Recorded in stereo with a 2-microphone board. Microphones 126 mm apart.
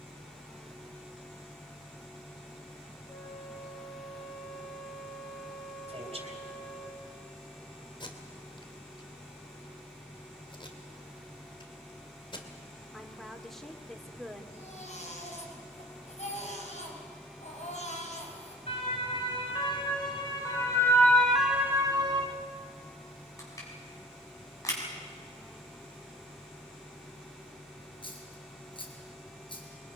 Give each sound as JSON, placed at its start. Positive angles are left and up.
{"t": 3.1, "sound": "a flute", "side_deg": 35, "distance_m": 5.5}
{"t": 5.9, "sound": "a man speaking", "side_deg": -45, "distance_m": 3.5}
{"t": 8.0, "sound": "tape being pulled", "side_deg": 40, "distance_m": 2.5}
{"t": 12.9, "sound": "a woman speaking", "side_deg": 5, "distance_m": 1.7}
{"t": 14.5, "sound": "a baby crying", "side_deg": 65, "distance_m": 4.0}
{"t": 18.7, "sound": "a siren", "side_deg": 50, "distance_m": 5.0}
{"t": 23.4, "sound": "crushing", "side_deg": 25, "distance_m": 7.0}
{"t": 28.0, "sound": "a dropped coin", "side_deg": 40, "distance_m": 4.5}